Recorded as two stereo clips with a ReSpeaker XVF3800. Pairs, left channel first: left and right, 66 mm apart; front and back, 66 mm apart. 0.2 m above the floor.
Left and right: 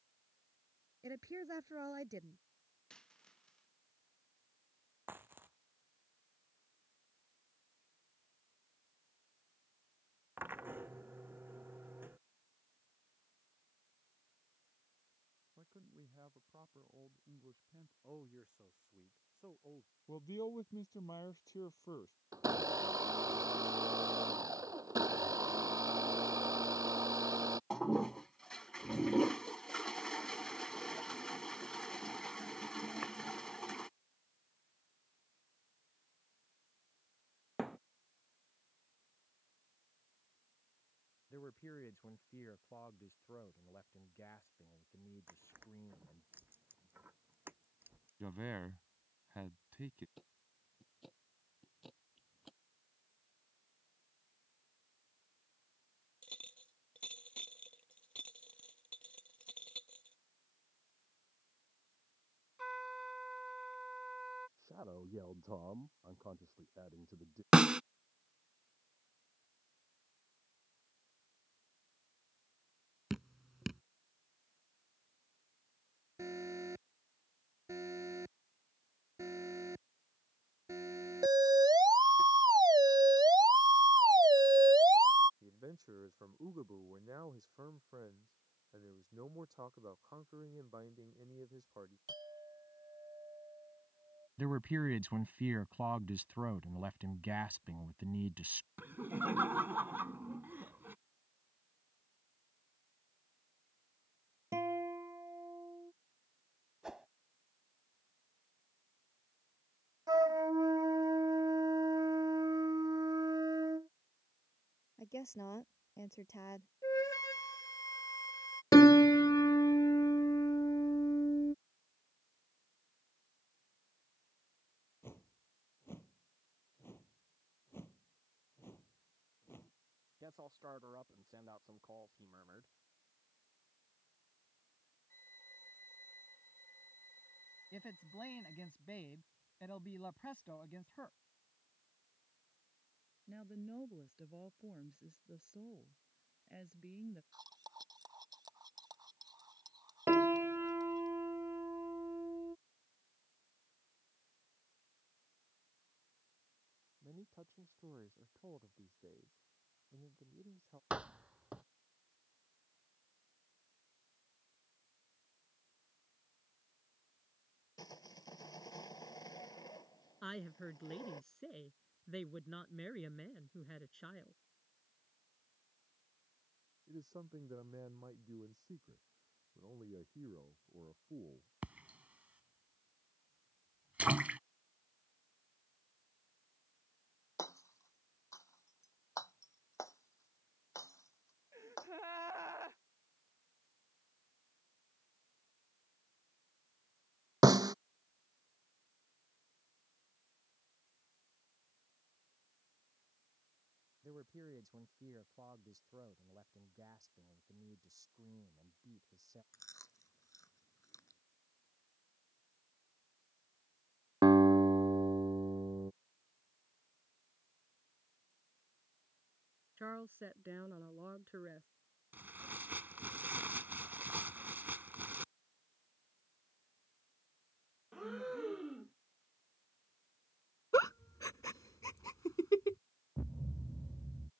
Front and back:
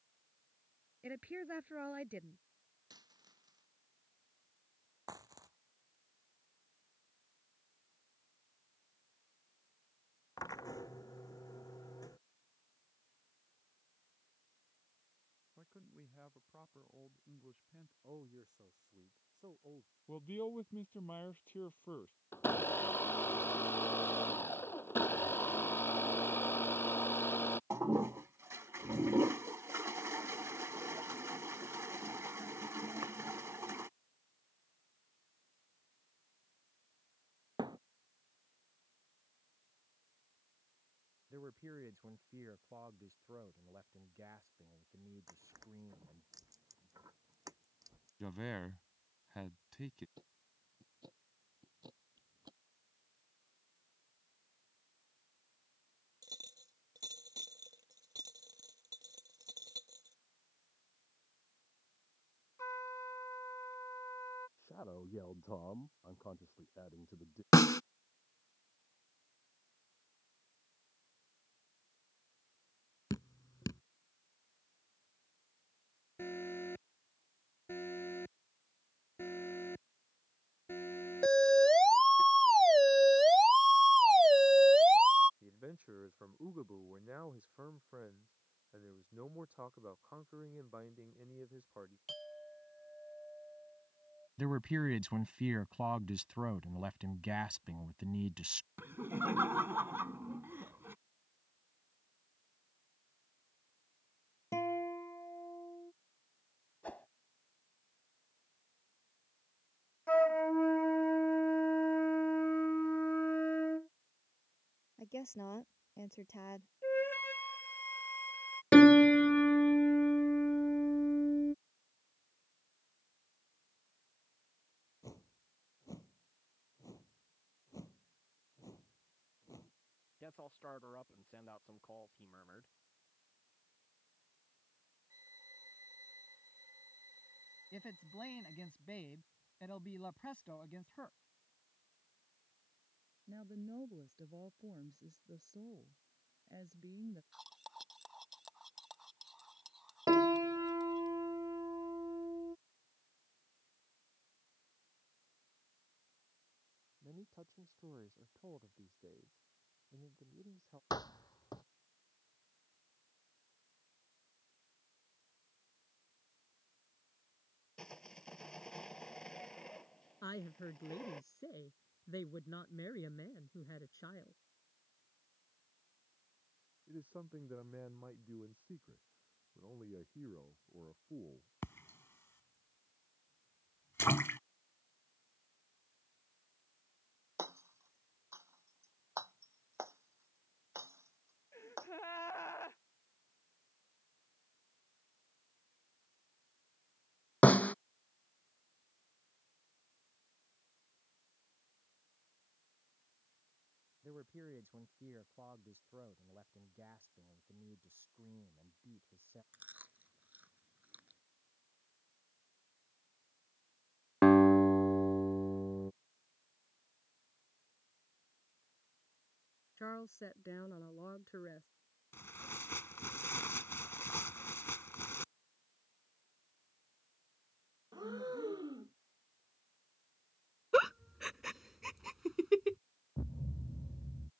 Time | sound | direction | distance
1.0 | a woman speaking | 110° right | ?
2.9 | a dropped coin | 170° left | ?
5.1 | a dropped coin | 150° right | ?
10.4 | a drill | 30° right | ?
15.6 | a man speaking | 100° right | ?
18.0 | a man speaking | 165° right | ?
20.1 | a man speaking | 65° left | ?
22.3 | a blender | 55° right | ?
27.7 | a toilet flushing | 165° left | ?
33.0 | chopping | 175° left | ?
37.6 | a thud | straight behind | ?
41.3 | a man speaking | 140° left | ?
45.3 | crushing | 150° right | ?
48.2 | a man speaking | 100° right | ?
50.2 | ticking | straight behind | ?
56.2 | a clink | 165° left | ?
62.6 | a trumpet | 5° right | ?
64.6 | a man speaking | 50° right | ?
67.5 | a snare drum | 15° right | ?
73.1 | dripping | 5° right | ?
76.2 | an alarm | 50° right | ?
81.2 | a siren | 80° right | ?
85.4 | a man speaking | 110° right | ?
92.1 | a clink | 85° right | ?
94.4 | a man speaking | 120° right | ?
98.8 | laughter | 135° right | ?
104.5 | a guitar | 45° right | ?
106.8 | a whoosh | 25° right | ?
110.1 | a flute | 70° right | ?
115.0 | a woman speaking | 50° left | ?
116.8 | a flute | 60° left | ?
118.7 | a piano | 70° left | ?
125.0 | a whoosh | 40° left | ?
130.2 | a man speaking | 65° right | ?
135.1 | a violin | 145° left | ?
137.7 | a woman speaking | 50° left | ?
143.3 | a woman speaking | 165° right | ?
147.3 | cutlery clinking | 95° right | ?
150.1 | a piano | 140° right | ?
157.0 | a man speaking | 140° right | ?
160.9 | a door slam | 15° right | ?
167.8 | sawing | 80° left | ?
170.2 | a woman speaking | 10° left | ?
176.9 | a man speaking | 110° right | ?
181.6 | a splash | 30° right | ?
187.4 | hammering | 135° left | ?
191.5 | a gasp | 45° right | ?
197.4 | a snare drum | 65° right | ?
204.0 | a man speaking | 120° right | ?
209.5 | chewing | 120° left | ?
214.2 | a guitar | 85° right | ?
219.8 | a woman speaking | 35° right | ?
222.1 | tearing paper | 40° right | ?
227.9 | breathing | 170° right | ?
230.7 | a giggle | 100° left | ?
233.2 | a thud | 30° left | ?